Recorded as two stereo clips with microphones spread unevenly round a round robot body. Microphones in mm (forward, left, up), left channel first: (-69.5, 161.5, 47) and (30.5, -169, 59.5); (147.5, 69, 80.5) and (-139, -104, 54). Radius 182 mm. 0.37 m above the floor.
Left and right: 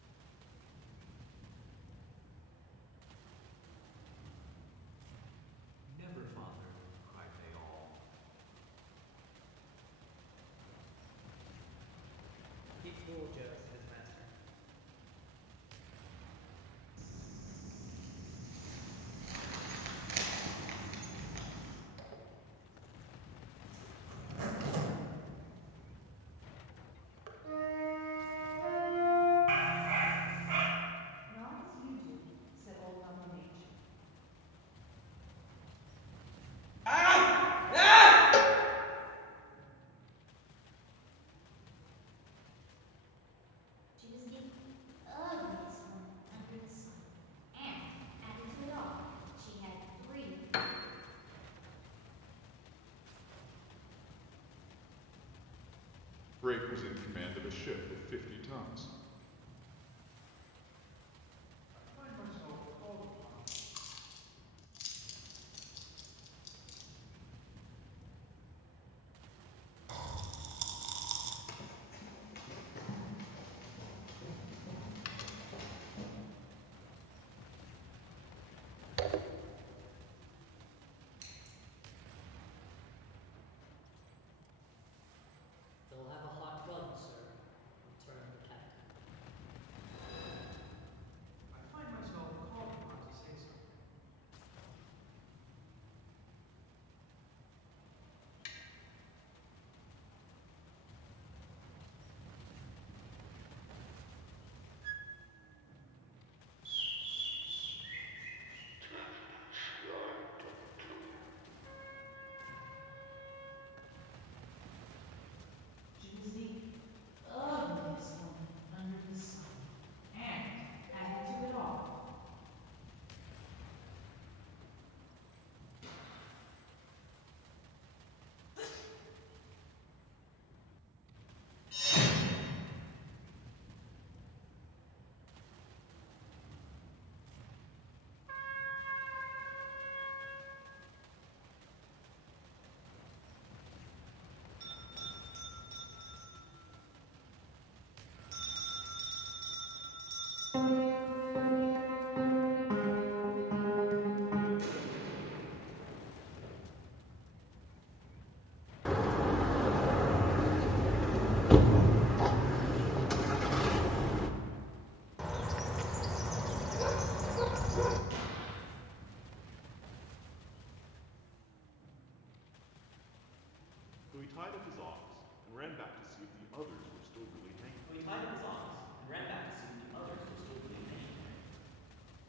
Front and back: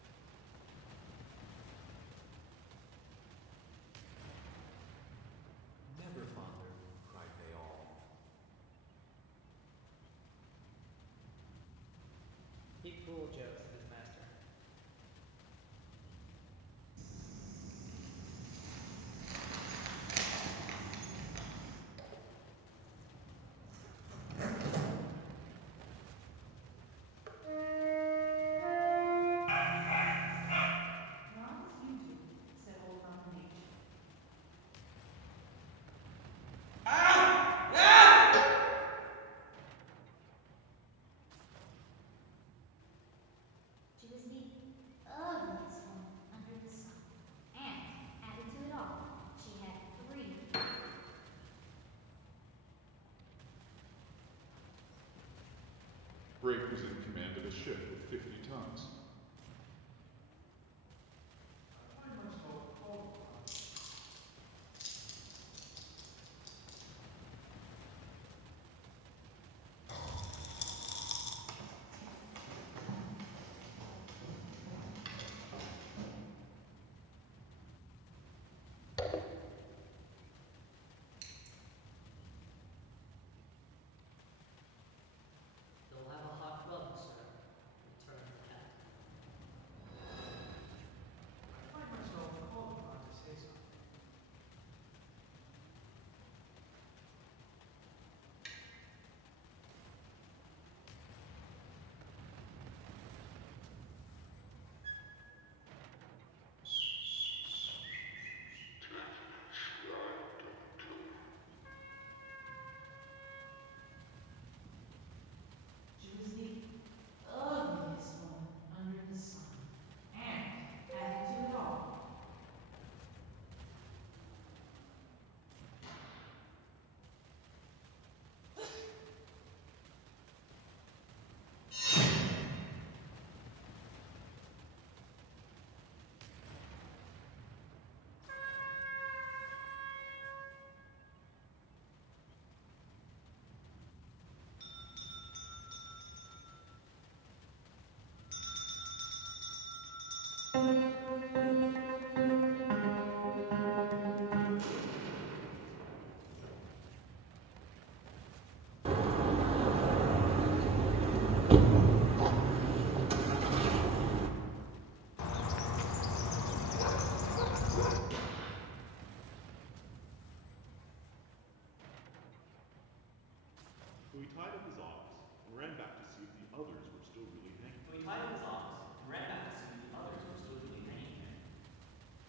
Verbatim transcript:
Never, father, cried they all. Keep cool, Joe, said his master. Not as you do, said Old Mother Nature. She was the ugliest woman under the sun. And, added to it all, she had three feet. Brake was in command of a ship of fifty tons. I find myself called upon. They'll have a hot run, sir, returned the captain. I find myself called upon to say something. She was the ugliest woman under the sun. And, added to it all, So he tied up his ox and ran back to see if the others were still really making it. So he tied up his ox and ran back to see if the others were still really making it.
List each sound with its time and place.
5.9 s a man speaking: 80° right, 1.4 m
12.8 s a man speaking: 100° right, 0.9 m
17.0 s crumpling: 110° right, 1.7 m
22.0 s a zipper: 95° right, 1.1 m
27.4 s a flute: 100° right, 2 m
29.5 s a dog barking: 40° right, 1.5 m
31.3 s a woman speaking: 170° right, 2 m
36.9 s a scream: 165° right, 2.5 m
38.3 s a cowbell: 100° left, 0.6 m
44.0 s a woman speaking: 55° right, 2.5 m
50.5 s a piano: 105° left, 0.8 m
56.4 s a man speaking: 170° right, 1.1 m
61.7 s a man speaking: 15° left, 4 m
63.5 s chewing: 85° left, 1.3 m
69.9 s a pop: 30° right, 0.7 m
71.5 s running footsteps: 170° left, 1.1 m; by 76.0 s 175° left, 4.5 m
75.0 s a dropped coin: 135° left, 0.9 m
79.0 s a zipper: 50° right, 0.5 m
81.2 s scissors: 145° right, 2.5 m
85.9 s a man speaking: 40° left, 1.9 m
89.8 s a whoosh: 110° left, 3 m
91.5 s a man speaking: 105° right, 3.5 m
98.5 s tapping: 125° left, 1.2 m
104.8 s a flute: 75° right, 0.5 m
106.7 s a bird: 120° right, 3 m
108.8 s laughter: 10° right, 1.3 m
111.6 s a trumpet: 45° left, 1.4 m
116.0 s a woman speaking: 165° left, 3 m
120.9 s a ringtone: 130° left, 3 m
125.8 s an explosion: 40° left, 3 m
128.6 s a sneeze: 145° left, 1.1 m
131.7 s a thud: 75° left, 2.5 m
138.3 s a trumpet: 100° right, 1.7 m
144.6 s a bell: 30° right, 3 m
150.5 s a piano: 155° right, 1.2 m
154.6 s an explosion: 130° right, 1.0 m
158.8 s a door slam: 170° right, 0.7 m
165.2 s a bird: 15° left, 0.6 m
168.1 s an explosion: 60° right, 3 m
174.1 s a man speaking: 165° right, 0.8 m
177.9 s a man speaking: 40° left, 3 m